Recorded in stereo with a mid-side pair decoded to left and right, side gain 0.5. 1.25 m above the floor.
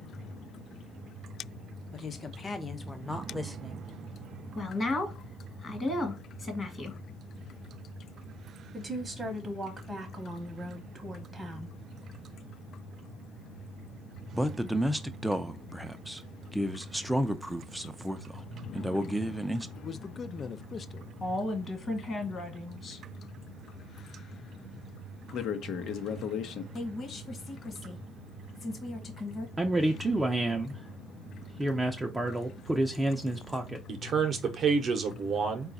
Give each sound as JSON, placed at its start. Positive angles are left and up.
{"t": 1.9, "sound": "a woman speaking", "azimuth_deg": 50, "distance_m": 1.0}
{"t": 4.5, "sound": "a woman speaking", "azimuth_deg": 35, "distance_m": 1.4}
{"t": 8.7, "sound": "a woman speaking", "azimuth_deg": -20, "distance_m": 0.9}
{"t": 14.3, "sound": "a man speaking", "azimuth_deg": -5, "distance_m": 0.6}
{"t": 19.8, "sound": "a man speaking", "azimuth_deg": 35, "distance_m": 0.5}
{"t": 21.2, "sound": "a woman speaking", "azimuth_deg": 35, "distance_m": 1.5}
{"t": 25.3, "sound": "a man speaking", "azimuth_deg": 65, "distance_m": 0.8}
{"t": 26.7, "sound": "a woman speaking", "azimuth_deg": 35, "distance_m": 1.5}
{"t": 29.6, "sound": "a man speaking", "azimuth_deg": -15, "distance_m": 0.6}
{"t": 33.9, "sound": "a man speaking", "azimuth_deg": -50, "distance_m": 0.8}